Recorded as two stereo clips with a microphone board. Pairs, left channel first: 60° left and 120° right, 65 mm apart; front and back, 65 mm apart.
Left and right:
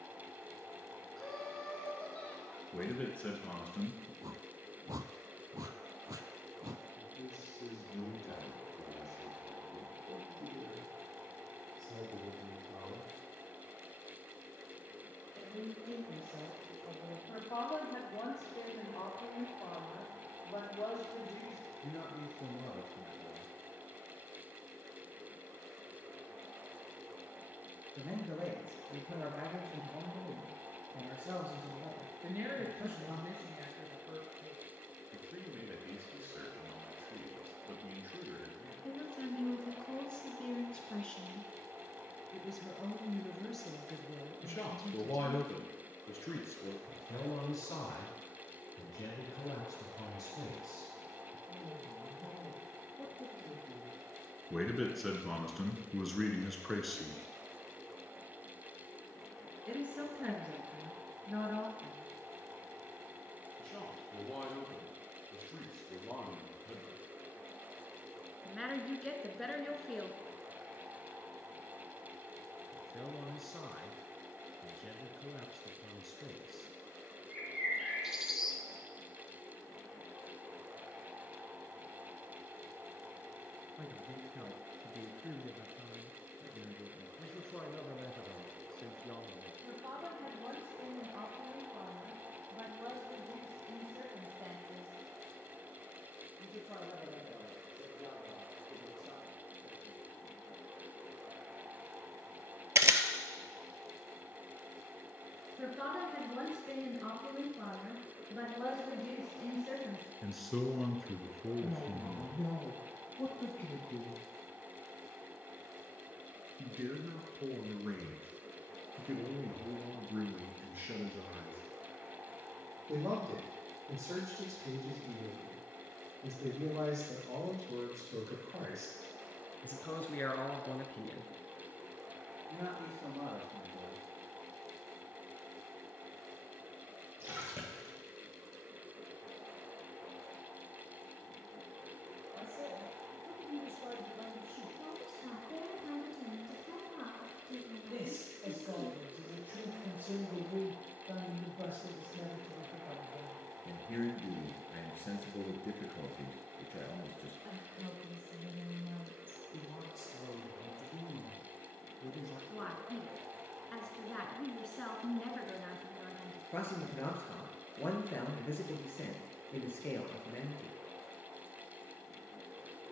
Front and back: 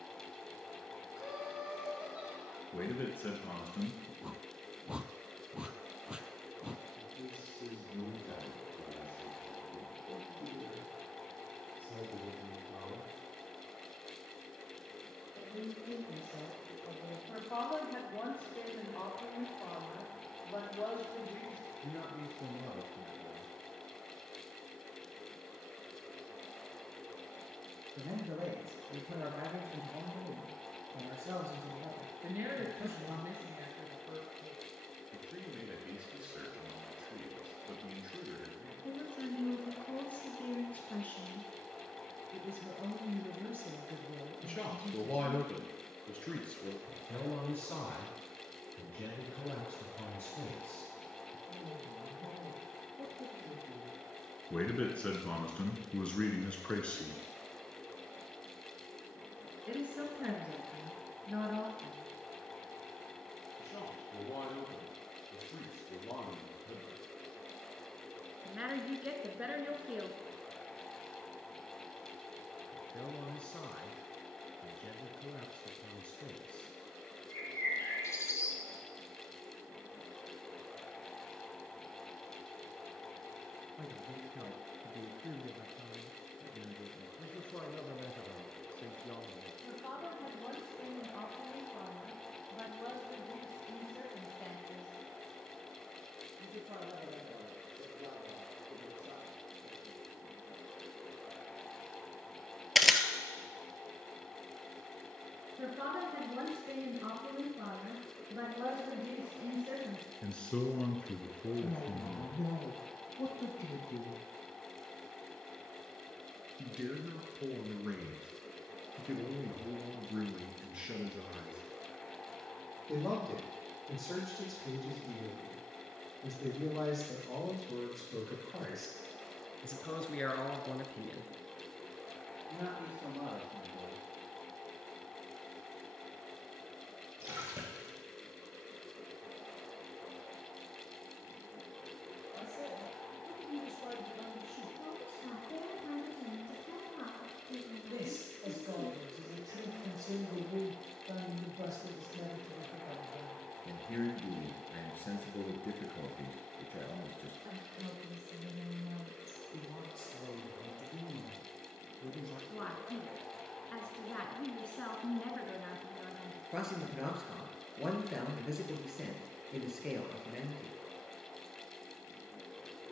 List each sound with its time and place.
1.2 s laughter: 130° left, 1.5 m; by 2.6 s 120° left, 2 m
2.7 s a man speaking: 10° left, 1.7 m
4.2 s a whoosh: 105° right, 0.5 m
7.0 s a man speaking: 50° left, 3.5 m
10.0 s a man speaking: 120° right, 5 m
15.3 s a woman speaking: 65° right, 5.5 m
17.3 s a woman speaking: 60° left, 3.5 m
21.8 s a man speaking: 60° left, 1.4 m
28.0 s a man speaking: 175° right, 1.7 m
32.2 s a woman speaking: 155° right, 1.9 m
35.1 s a man speaking: 125° right, 2 m
38.8 s a woman speaking: 5° left, 1.7 m
42.3 s a woman speaking: 140° left, 1.8 m
44.4 s a man speaking: 65° left, 1.8 m
46.9 s a man speaking: 60° left, 5 m
51.5 s a woman speaking: 150° left, 4.5 m
54.5 s a man speaking: 30° right, 1.4 m
59.7 s a woman speaking: 150° right, 1.9 m
63.6 s a man speaking: 25° right, 3 m
68.5 s a woman speaking: 145° left, 1.1 m
72.7 s a man speaking: 40° right, 1.2 m
77.3 s a bird: 40° right, 1.0 m
83.8 s a man speaking: straight behind, 1.4 m
87.2 s a man speaking: 15° left, 1.1 m
89.6 s a woman speaking: 75° right, 3 m
96.4 s a man speaking: 150° left, 3.5 m
102.8 s a camera shutter: 90° right, 0.6 m
105.6 s a woman speaking: 165° left, 1.8 m
110.2 s a man speaking: 35° right, 1.1 m
111.6 s a woman speaking: 5° left, 2.5 m
116.6 s a man speaking: 120° right, 1.8 m
122.9 s a man speaking: 85° right, 4.5 m
129.6 s a man speaking: 55° left, 1.2 m
132.5 s a man speaking: 120° right, 3.5 m
137.2 s a splash: 155° right, 2.0 m
142.3 s a man speaking: 80° right, 3.5 m
144.8 s a woman speaking: 45° right, 2.5 m
147.9 s a man speaking: 175° right, 4 m
153.7 s a man speaking: 35° left, 1.7 m
157.4 s a woman speaking: 175° right, 4 m
159.5 s a man speaking: 80° left, 4.5 m
162.5 s a woman speaking: 15° left, 1.2 m
166.5 s a man speaking: 100° left, 2.0 m